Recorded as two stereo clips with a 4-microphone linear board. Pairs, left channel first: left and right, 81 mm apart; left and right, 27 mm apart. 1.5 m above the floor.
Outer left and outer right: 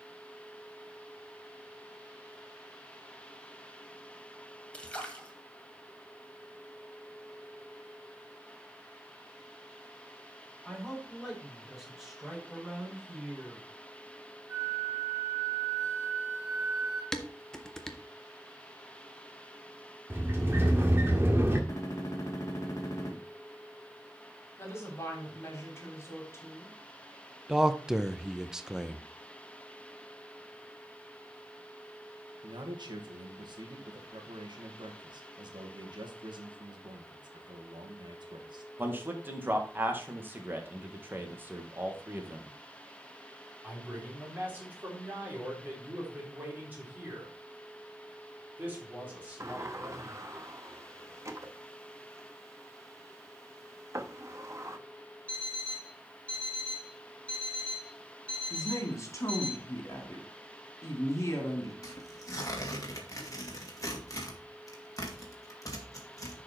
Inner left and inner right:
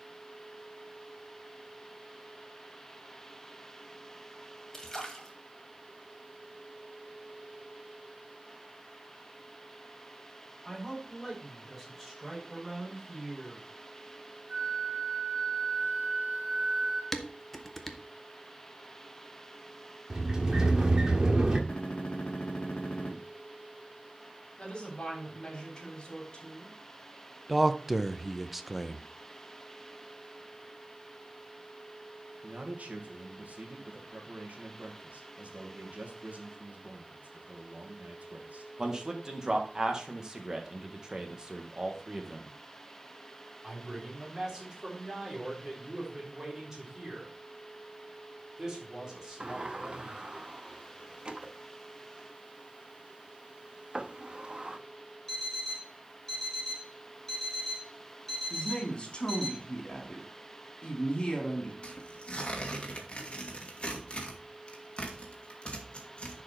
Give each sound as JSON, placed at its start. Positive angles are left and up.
{"t": 4.7, "sound": "a splash", "side_deg": 15, "distance_m": 2.0}
{"t": 10.7, "sound": "a man speaking", "side_deg": -5, "distance_m": 5.0}
{"t": 14.5, "sound": "a flute", "side_deg": -10, "distance_m": 6.0}
{"t": 17.1, "sound": "dishes clattering", "side_deg": 10, "distance_m": 1.0}
{"t": 20.1, "sound": "a sliding door", "side_deg": -30, "distance_m": 1.5}
{"t": 21.7, "sound": "a gunshot", "side_deg": 40, "distance_m": 2.5}
{"t": 24.6, "sound": "a woman speaking", "side_deg": 35, "distance_m": 3.5}
{"t": 27.5, "sound": "a man speaking", "side_deg": -5, "distance_m": 0.7}
{"t": 32.4, "sound": "a man speaking", "side_deg": -70, "distance_m": 2.0}
{"t": 38.8, "sound": "a man speaking", "side_deg": -25, "distance_m": 1.8}
{"t": 43.6, "sound": "a man speaking", "side_deg": -20, "distance_m": 4.0}
{"t": 49.4, "sound": "a sliding door", "side_deg": -35, "distance_m": 1.0}
{"t": 55.3, "sound": "an alarm clock", "side_deg": 15, "distance_m": 3.0}
{"t": 58.5, "sound": "a woman speaking", "side_deg": 40, "distance_m": 3.0}
{"t": 61.8, "sound": "tearing paper", "side_deg": 45, "distance_m": 2.0}